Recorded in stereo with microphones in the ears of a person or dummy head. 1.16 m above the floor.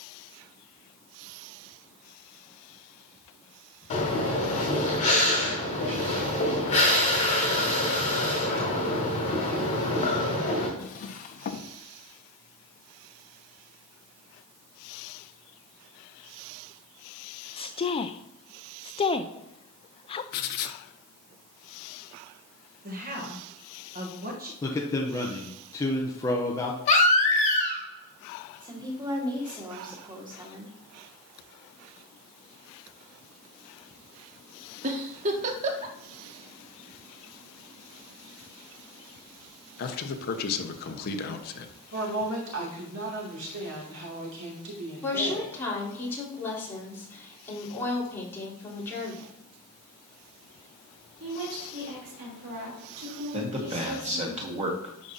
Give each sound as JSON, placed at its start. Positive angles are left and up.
{"t": 3.9, "sound": "breathing", "side_deg": 35, "distance_m": 1.3}
{"t": 10.8, "sound": "a drawer", "side_deg": 40, "distance_m": 0.8}
{"t": 17.6, "sound": "a woman speaking", "side_deg": 30, "distance_m": 0.5}
{"t": 20.3, "sound": "writing", "side_deg": 55, "distance_m": 0.8}
{"t": 22.8, "sound": "a woman speaking", "side_deg": -45, "distance_m": 1.1}
{"t": 24.6, "sound": "a man speaking", "side_deg": 15, "distance_m": 0.7}
{"t": 26.9, "sound": "a baby crying", "side_deg": 40, "distance_m": 1.6}
{"t": 28.6, "sound": "a woman speaking", "side_deg": -20, "distance_m": 1.6}
{"t": 34.8, "sound": "a giggle", "side_deg": -40, "distance_m": 1.1}
{"t": 39.8, "sound": "a man speaking", "side_deg": 55, "distance_m": 1.2}
{"t": 41.9, "sound": "a woman speaking", "side_deg": -80, "distance_m": 2.5}
{"t": 45.0, "sound": "a woman speaking", "side_deg": 15, "distance_m": 3.5}
{"t": 51.2, "sound": "a woman speaking", "side_deg": -70, "distance_m": 3.0}
{"t": 53.3, "sound": "a man speaking", "side_deg": -35, "distance_m": 1.7}